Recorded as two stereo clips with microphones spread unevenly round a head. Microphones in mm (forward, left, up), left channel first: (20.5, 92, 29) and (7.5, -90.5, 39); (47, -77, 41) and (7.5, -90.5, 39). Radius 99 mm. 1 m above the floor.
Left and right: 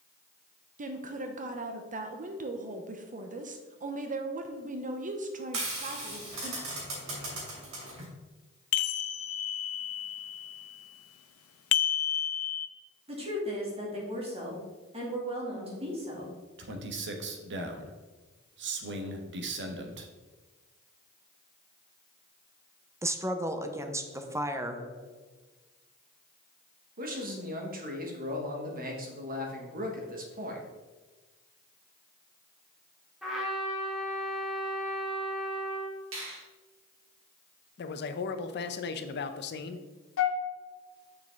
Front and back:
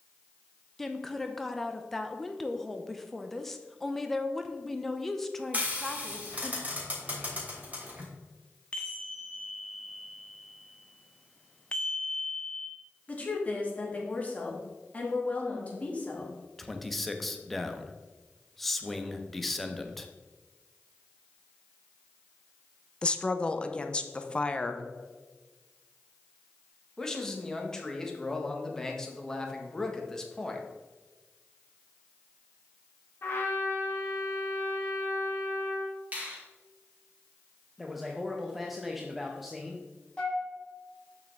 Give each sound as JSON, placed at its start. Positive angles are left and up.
{"t": 0.8, "sound": "a woman speaking", "azimuth_deg": -65, "distance_m": 0.7}
{"t": 5.5, "sound": "frying", "azimuth_deg": -110, "distance_m": 3.5}
{"t": 8.7, "sound": "a chime", "azimuth_deg": 100, "distance_m": 0.5}
{"t": 13.1, "sound": "a woman speaking", "azimuth_deg": -35, "distance_m": 2.5}
{"t": 16.6, "sound": "a man speaking", "azimuth_deg": -70, "distance_m": 1.1}
{"t": 23.0, "sound": "a woman speaking", "azimuth_deg": -30, "distance_m": 0.7}
{"t": 27.0, "sound": "a man speaking", "azimuth_deg": -60, "distance_m": 1.6}
{"t": 33.2, "sound": "a trumpet", "azimuth_deg": -5, "distance_m": 2.0}
{"t": 36.1, "sound": "a finger snap", "azimuth_deg": -110, "distance_m": 3.0}
{"t": 37.8, "sound": "a man speaking", "azimuth_deg": 110, "distance_m": 0.7}
{"t": 40.2, "sound": "a flute", "azimuth_deg": 100, "distance_m": 1.2}